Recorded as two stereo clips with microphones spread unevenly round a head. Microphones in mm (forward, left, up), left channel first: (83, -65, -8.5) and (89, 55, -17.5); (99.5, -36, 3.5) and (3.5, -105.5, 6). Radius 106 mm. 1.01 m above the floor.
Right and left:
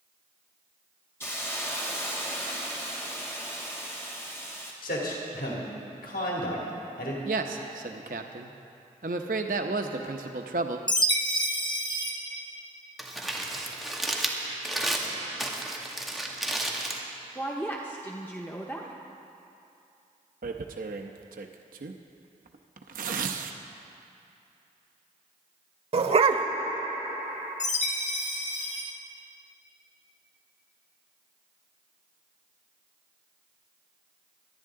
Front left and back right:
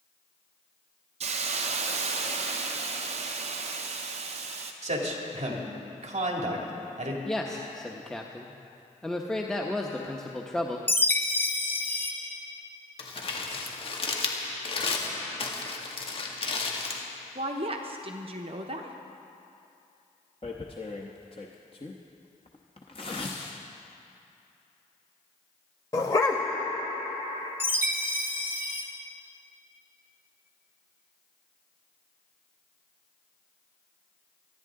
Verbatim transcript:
Such um, conduct. I didn't... Yes, said the captain. I'm afraid that was the principal trouble. Why, yes, didn't you know that? Paper tearing, take two.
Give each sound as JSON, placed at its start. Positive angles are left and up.
{"t": 1.2, "sound": "a hiss", "azimuth_deg": -170, "distance_m": 0.6}
{"t": 4.8, "sound": "a man speaking", "azimuth_deg": -120, "distance_m": 2.5}
{"t": 7.2, "sound": "a man speaking", "azimuth_deg": 125, "distance_m": 0.7}
{"t": 10.9, "sound": "a chime", "azimuth_deg": -40, "distance_m": 1.4}
{"t": 13.0, "sound": "crumpling", "azimuth_deg": 0, "distance_m": 2.0}
{"t": 17.4, "sound": "a woman speaking", "azimuth_deg": -175, "distance_m": 0.9}
{"t": 20.4, "sound": "tearing paper", "azimuth_deg": 105, "distance_m": 0.7}
{"t": 25.9, "sound": "a dog barking", "azimuth_deg": 95, "distance_m": 0.9}
{"t": 27.6, "sound": "a chime", "azimuth_deg": -75, "distance_m": 2.0}